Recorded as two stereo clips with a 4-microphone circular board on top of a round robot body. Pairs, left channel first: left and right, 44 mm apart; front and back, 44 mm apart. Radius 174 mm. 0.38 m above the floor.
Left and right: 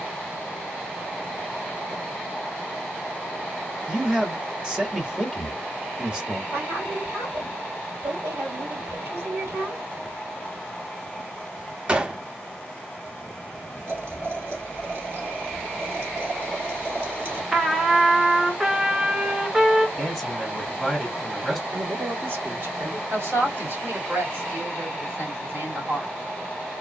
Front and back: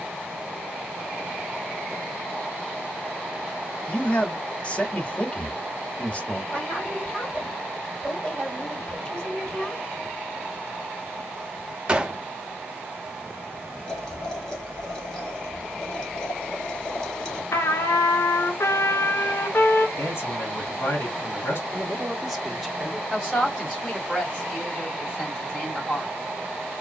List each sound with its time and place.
3.9 s a man speaking: 30° right, 1.6 m
6.5 s a woman speaking: 85° right, 3 m
11.9 s a gunshot: 135° right, 0.8 m
13.9 s boiling: 75° right, 2 m
17.5 s a trumpet: 10° right, 0.5 m
20.0 s a man speaking: straight ahead, 1.6 m
21.7 s a man speaking: 95° right, 1.4 m
23.1 s a woman speaking: 105° right, 3 m